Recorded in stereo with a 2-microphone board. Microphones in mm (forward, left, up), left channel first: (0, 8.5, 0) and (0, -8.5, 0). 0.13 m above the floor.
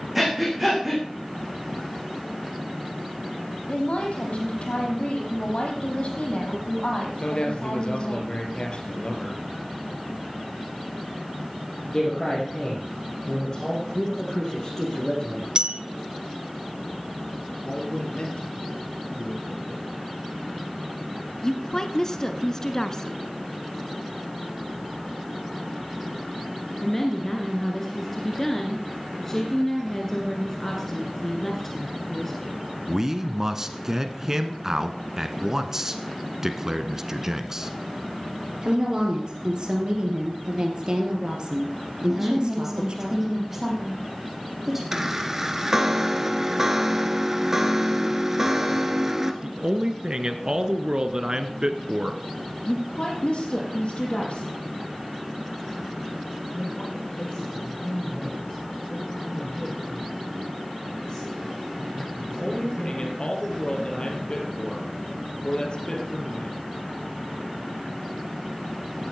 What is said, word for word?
It is my intention to try and breed it from a white English female with blue eyes. So that he was also very attached to the lover. Gave a cry of pain, when the tall, beautiful creature stooped to lift him. You quite mistook Mister Darcy. The men did not know how this was to be done, but shaking their heads over his obstinacy left him at his feet. We must get him out at once, declared Mister Jenks. Lena Longins and Stone meeting him advanced Daniel Robson and Ernest talked of Charlie for supper. Which the only thing in all the world that I am fit for. You quite mistook Mister Darcy. The only thing in all the world that I am fit for, or that's fit for me.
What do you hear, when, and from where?
0.1 s breathing: 5° right (ahead or behind), 6 m
3.7 s a woman speaking: 75° left (ahead or behind), 5 m
7.2 s a man speaking: 55° left (ahead or behind), 3 m
11.9 s a man speaking: 25° left (ahead or behind), 3.5 m
15.6 s a bell: 45° right (ahead or behind), 0.5 m
17.6 s a man speaking: 55° left (ahead or behind), 2.5 m
21.4 s a woman speaking: 30° left (ahead or behind), 1.2 m
26.7 s a woman speaking: 15° left (ahead or behind), 1.7 m
32.9 s a man speaking: 20° right (ahead or behind), 1.2 m
38.6 s a woman speaking: 45° right (ahead or behind), 3 m
42.1 s a woman speaking: 15° right (ahead or behind), 7 m
44.9 s a chime: 20° right (ahead or behind), 1.3 m
49.4 s a man speaking: 40° right (ahead or behind), 1.3 m
52.6 s a woman speaking: 65° left (ahead or behind), 5 m
56.5 s a man speaking: 35° left (ahead or behind), 9.5 m
62.2 s a man speaking: 50° left (ahead or behind), 4 m